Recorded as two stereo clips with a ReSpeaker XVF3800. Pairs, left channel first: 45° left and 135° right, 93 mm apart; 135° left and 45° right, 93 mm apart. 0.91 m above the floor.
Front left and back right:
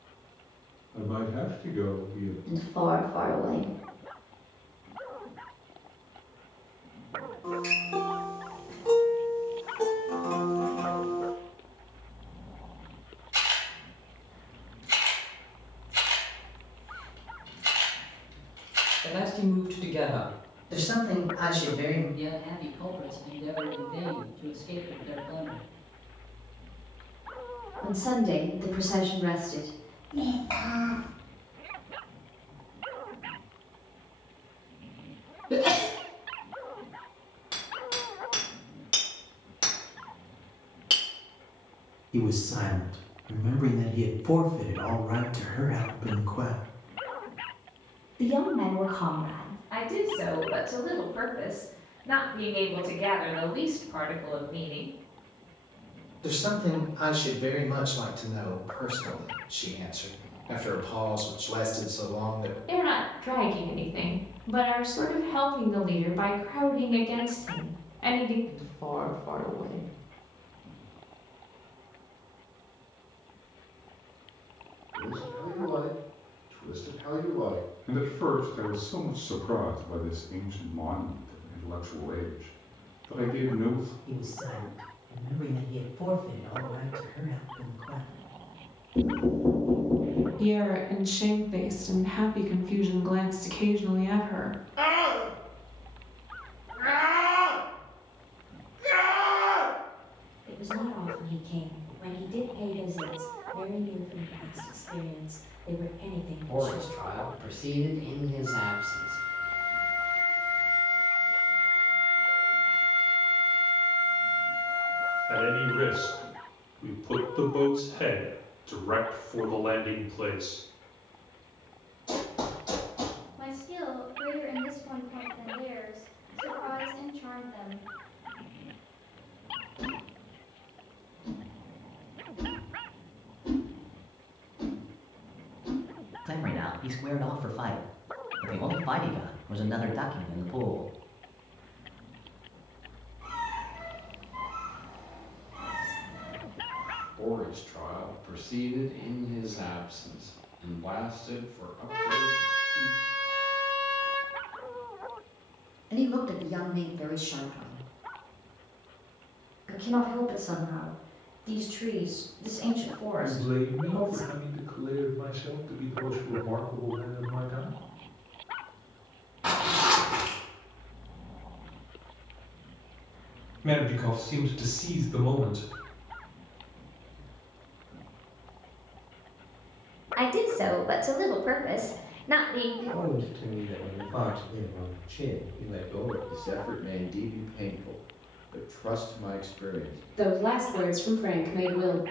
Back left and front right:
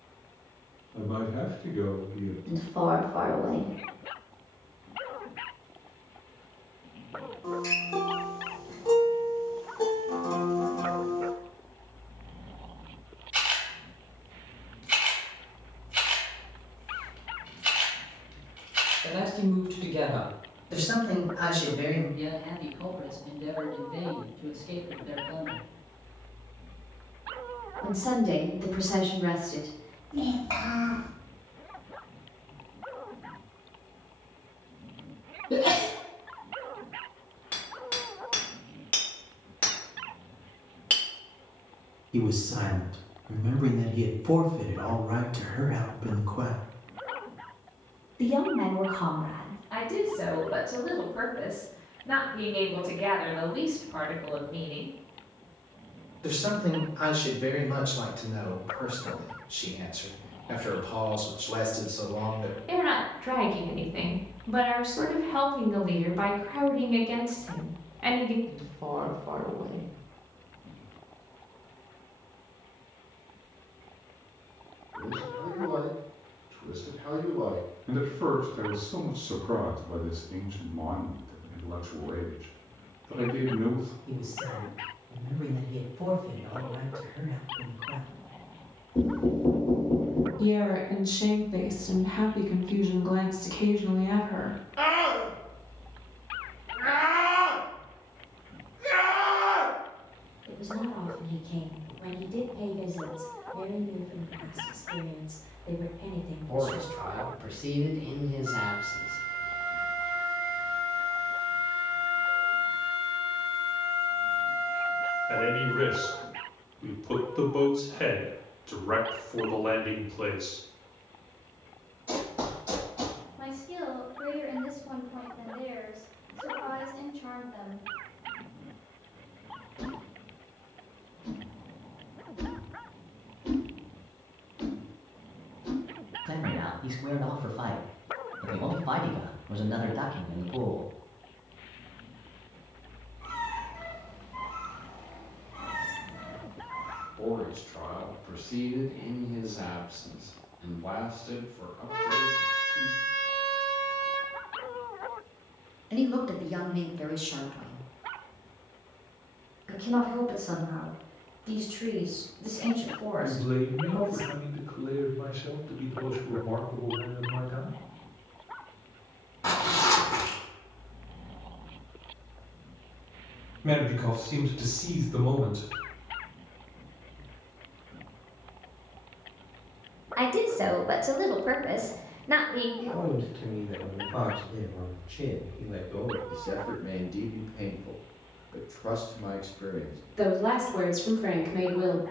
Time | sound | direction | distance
0.9 | a man speaking | 110° left | 0.9 m
2.5 | a woman speaking | 20° left | 1.5 m
7.4 | a guitar | 115° left | 0.7 m
13.3 | a camera shutter | 115° right | 0.8 m
19.0 | a man speaking | 25° right | 0.5 m
20.7 | a man speaking | 70° left | 1.4 m
22.1 | a man speaking | 30° left | 1.5 m
27.8 | a woman speaking | 95° left | 1.1 m
30.1 | a child speaking | 5° left | 1.3 m
35.5 | a sneeze | 145° left | 1.0 m
37.5 | hammering | 60° left | 1.3 m
42.1 | a man speaking | 10° right | 1.0 m
48.2 | a woman speaking | 60° left | 1.1 m
49.7 | a woman speaking | 80° left | 1.0 m
56.2 | a man speaking | 60° left | 1.3 m
62.7 | a woman speaking | 35° left | 1.0 m
68.5 | a woman speaking | 5° right | 0.5 m
75.0 | a man speaking | 5° left | 1.6 m
77.9 | a man speaking | straight ahead | 1.5 m
84.1 | a man speaking | 5° left | 1.1 m
89.0 | knocking | 105° left | 0.5 m
90.4 | a woman speaking | 135° left | 0.7 m
94.8 | a scream | 70° left | 1.2 m
100.5 | a woman speaking | 115° left | 1.3 m
106.5 | a man speaking | 95° right | 0.8 m
108.5 | a flute | 20° left | 1.1 m
115.3 | a man speaking | 50° left | 1.0 m
122.1 | running footsteps | 20° left | 1.8 m
123.4 | a woman speaking | 65° left | 1.2 m
129.8 | a whoosh | 45° left | 1.9 m
136.2 | a man speaking | 55° right | 0.6 m
143.2 | a squeak | 160° left | 0.8 m
147.2 | a man speaking | 70° left | 1.4 m
151.9 | a trumpet | 155° left | 0.9 m
155.9 | a woman speaking | 40° left | 0.8 m
159.7 | a woman speaking | 90° right | 0.9 m
163.2 | a man speaking | straight behind | 0.7 m
169.4 | a zipper | 155° left | 0.6 m
173.6 | a man speaking | 25° right | 0.9 m
180.2 | a woman speaking | 90° right | 0.5 m
182.8 | a man speaking | 35° left | 2.0 m
186.3 | a man speaking | 85° left | 0.7 m
190.2 | a woman speaking | 45° left | 1.8 m